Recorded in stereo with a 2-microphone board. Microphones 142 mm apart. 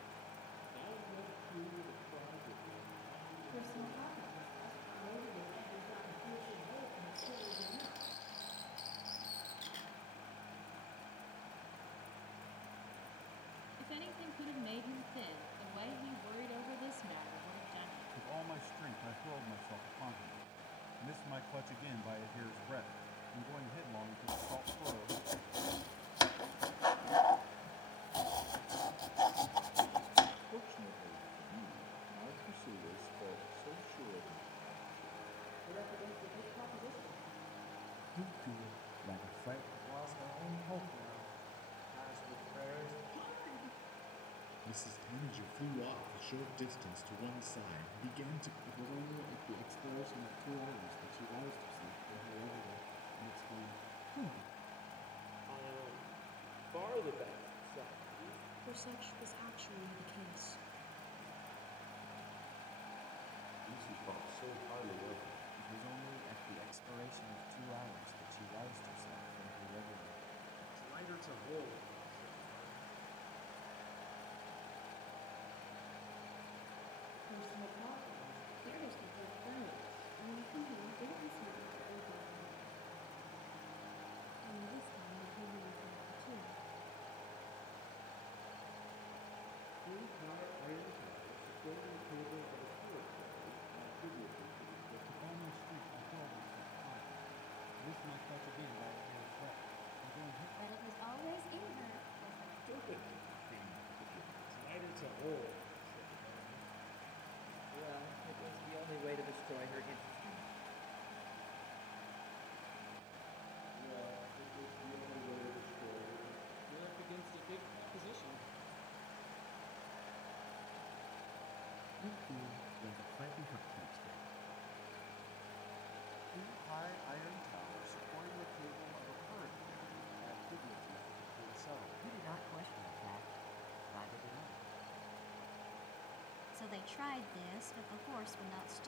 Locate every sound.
0.7 s a man speaking: 60° left (ahead or behind), 4.5 m
3.4 s a woman speaking: 50° left (ahead or behind), 9.5 m
4.8 s a man speaking: 50° left (ahead or behind), 8.5 m
7.2 s cutlery clinking: 60° left (ahead or behind), 1.8 m
13.8 s a woman speaking: 45° right (ahead or behind), 2.0 m
18.1 s a man speaking: 20° right (ahead or behind), 1.2 m
24.3 s chopping: 30° left (ahead or behind), 0.8 m
30.5 s a man speaking: 15° right (ahead or behind), 4.5 m
35.6 s a woman speaking: 15° left (ahead or behind), 8 m
38.1 s a man speaking: 20° left (ahead or behind), 1.4 m
39.7 s a man speaking: 5° right (ahead or behind), 9.5 m
43.1 s a man speaking: 60° left (ahead or behind), 3 m
48.7 s a man speaking: 45° left (ahead or behind), 1.9 m
55.5 s a man speaking: 15° right (ahead or behind), 4 m
58.7 s a woman speaking: 40° right (ahead or behind), 2.5 m
63.6 s a man speaking: 30° left (ahead or behind), 8 m
65.6 s a man speaking: 20° right (ahead or behind), 1.1 m
70.8 s a man speaking: 25° left (ahead or behind), 3 m
77.2 s a woman speaking: 40° left (ahead or behind), 9 m
78.7 s a woman speaking: 75° left (ahead or behind), 4 m
84.4 s a woman speaking: 35° left (ahead or behind), 2.5 m
89.8 s a man speaking: 70° left (ahead or behind), 4 m
95.1 s a man speaking: 30° right (ahead or behind), 1.8 m
100.6 s a woman speaking: 20° left (ahead or behind), 2 m
102.7 s a man speaking: 55° left (ahead or behind), 4 m
104.5 s a man speaking: 70° left (ahead or behind), 4 m
107.7 s a man speaking: 15° right (ahead or behind), 4 m
113.7 s a man speaking: 65° left (ahead or behind), 7.5 m
116.7 s a woman speaking: 45° left (ahead or behind), 4 m
122.0 s a man speaking: 5° left (ahead or behind), 2.5 m
126.3 s a man speaking: 25° left (ahead or behind), 1.2 m
132.0 s a man speaking: 15° left (ahead or behind), 1.5 m
136.5 s a woman speaking: centre (ahead or behind), 1.5 m